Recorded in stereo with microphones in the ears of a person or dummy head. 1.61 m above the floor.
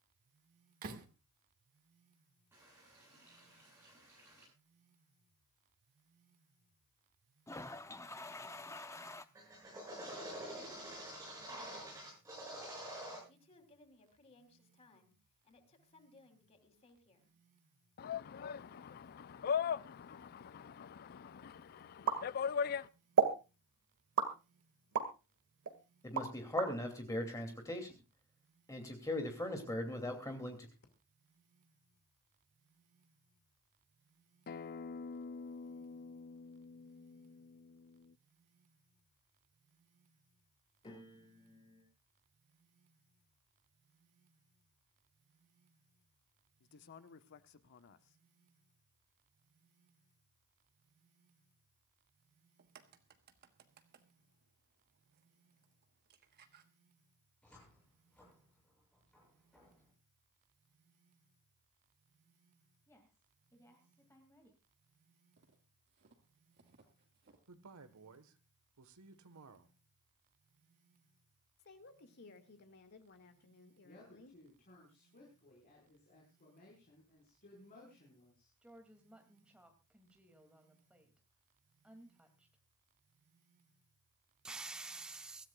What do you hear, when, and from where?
0.8 s a door slam: 45° right (ahead or behind), 1.8 m
2.5 s a running tap: 10° right (ahead or behind), 8.5 m
7.5 s a toilet flushing: 10° left (ahead or behind), 0.6 m
9.3 s a drill: 15° right (ahead or behind), 7.5 m
13.3 s a woman speaking: 35° left (ahead or behind), 3.5 m
18.0 s a shout: 50° left (ahead or behind), 0.6 m
22.1 s a pop: 70° right (ahead or behind), 2 m
26.0 s a man speaking: 15° left (ahead or behind), 3 m
30.8 s breathing: 55° left (ahead or behind), 2 m
34.5 s a guitar: 45° left (ahead or behind), 0.5 m
40.8 s a piano: 20° left (ahead or behind), 5 m
46.6 s a man speaking: 55° left (ahead or behind), 1.2 m
52.6 s a crack: 50° right (ahead or behind), 1.2 m
57.4 s a cupboard door: 5° left (ahead or behind), 7.5 m
62.9 s a woman speaking: 10° left (ahead or behind), 2.5 m
65.4 s footsteps: 60° right (ahead or behind), 3 m; by 67.4 s 50° right (ahead or behind), 2.5 m
67.5 s a man speaking: 80° right, 1.4 m
71.6 s a woman speaking: 50° left (ahead or behind), 2 m
73.8 s a woman speaking: 45° left (ahead or behind), 5 m
78.6 s a woman speaking: 5° right (ahead or behind), 2.5 m
84.5 s a hiss: 5° right (ahead or behind), 0.6 m